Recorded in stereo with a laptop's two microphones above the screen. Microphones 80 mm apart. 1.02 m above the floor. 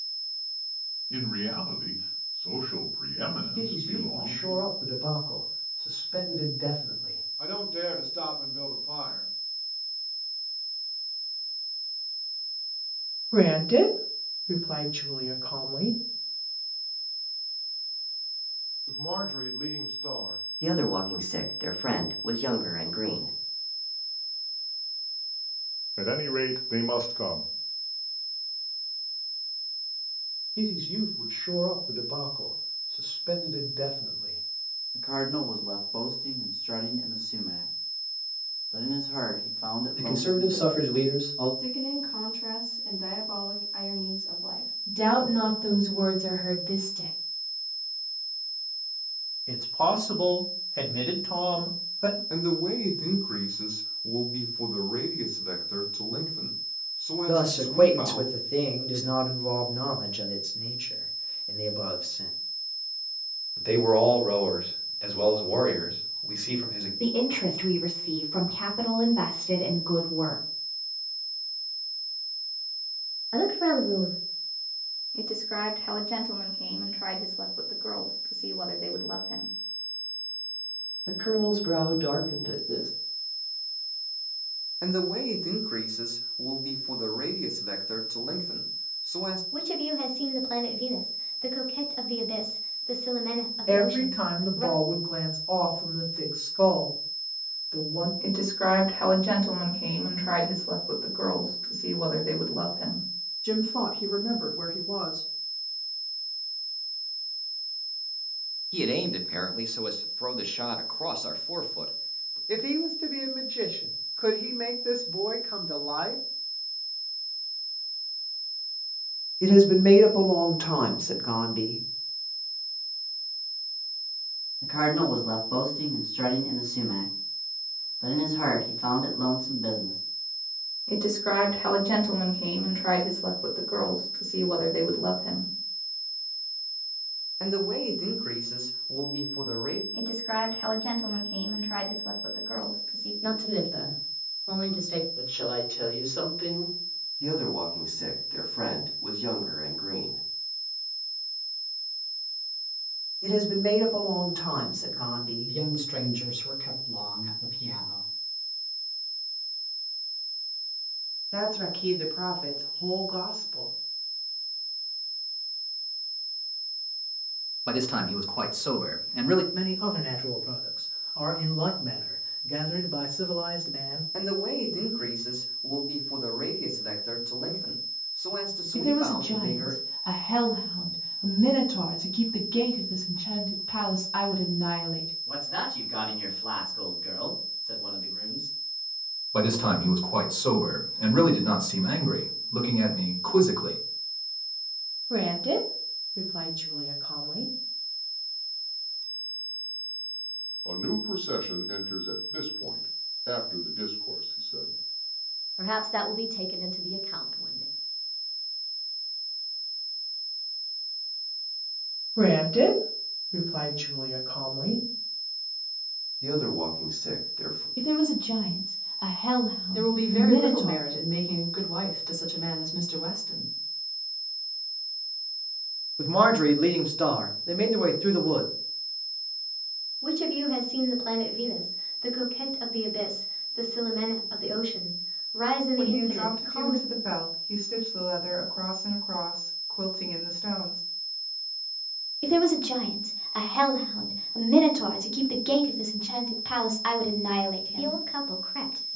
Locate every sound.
1.1 s a man speaking: 25° right (ahead or behind), 1.1 m
3.5 s a man speaking: 30° left (ahead or behind), 1.4 m
7.4 s a man speaking: 15° right (ahead or behind), 0.8 m
13.3 s a woman speaking: 25° left (ahead or behind), 0.6 m
18.9 s a man speaking: 35° left (ahead or behind), 1.2 m
20.6 s a man speaking: 20° left (ahead or behind), 0.9 m
26.0 s a man speaking: 40° left (ahead or behind), 0.5 m
30.6 s a man speaking: 65° right (ahead or behind), 0.7 m
34.9 s a man speaking: 40° left (ahead or behind), 0.9 m
40.0 s a man speaking: 15° left (ahead or behind), 1.6 m
41.6 s a woman speaking: 55° left (ahead or behind), 1.8 m
44.9 s a woman speaking: 25° left (ahead or behind), 1.5 m
49.5 s a man speaking: 45° left (ahead or behind), 0.8 m
52.3 s a man speaking: 30° left (ahead or behind), 0.7 m
57.3 s a man speaking: centre (ahead or behind), 0.7 m
63.6 s a man speaking: 5° right (ahead or behind), 1.4 m
67.0 s a woman speaking: 65° left (ahead or behind), 1.1 m
73.3 s a woman speaking: 35° left (ahead or behind), 1.5 m
75.1 s a woman speaking: 30° left (ahead or behind), 1.0 m
81.1 s a woman speaking: 45° right (ahead or behind), 1.2 m
84.8 s a man speaking: 35° right (ahead or behind), 0.6 m
89.5 s a woman speaking: 5° left (ahead or behind), 0.7 m
93.7 s a woman speaking: 25° left (ahead or behind), 1.0 m
98.2 s a woman speaking: 40° left (ahead or behind), 1.2 m
103.4 s a woman speaking: 25° left (ahead or behind), 0.9 m
108.7 s a man speaking: 10° left (ahead or behind), 0.7 m
112.5 s a woman speaking: 30° right (ahead or behind), 0.7 m
119.4 s a woman speaking: 25° left (ahead or behind), 0.7 m
124.6 s a man speaking: 60° left (ahead or behind), 1.5 m
130.9 s a woman speaking: 50° left (ahead or behind), 1.3 m
137.4 s a man speaking: 30° right (ahead or behind), 0.9 m
139.9 s a woman speaking: 15° left (ahead or behind), 1.2 m
143.2 s a woman speaking: 15° left (ahead or behind), 1.4 m
145.2 s a woman speaking: 25° left (ahead or behind), 1.2 m
147.2 s a man speaking: 30° left (ahead or behind), 1.4 m
153.2 s a woman speaking: 60° left (ahead or behind), 1.5 m
155.5 s a man speaking: 10° right (ahead or behind), 1.7 m
161.3 s a woman speaking: 10° right (ahead or behind), 1.7 m
167.7 s a man speaking: centre (ahead or behind), 0.5 m
169.5 s a man speaking: 25° left (ahead or behind), 0.8 m
174.1 s a man speaking: 45° left (ahead or behind), 1.3 m
178.7 s a woman speaking: 50° left (ahead or behind), 1.9 m
185.3 s a man speaking: 35° left (ahead or behind), 1.3 m
189.3 s a man speaking: 75° left (ahead or behind), 1.0 m
195.1 s a woman speaking: 60° right (ahead or behind), 0.6 m
200.7 s a man speaking: 70° right (ahead or behind), 0.8 m
205.6 s a woman speaking: 15° left (ahead or behind), 0.6 m
212.2 s a woman speaking: 5° left (ahead or behind), 0.8 m
216.2 s a man speaking: 60° right (ahead or behind), 0.8 m
217.8 s a woman speaking: 80° left, 0.6 m
219.7 s a woman speaking: 55° left (ahead or behind), 1.6 m
226.0 s a man speaking: 15° right (ahead or behind), 0.9 m
230.0 s a woman speaking: 15° right (ahead or behind), 1.4 m
235.8 s a woman speaking: 20° left (ahead or behind), 1.3 m
242.2 s a woman speaking: 10° right (ahead or behind), 0.9 m
247.8 s a woman speaking: 5° right (ahead or behind), 0.6 m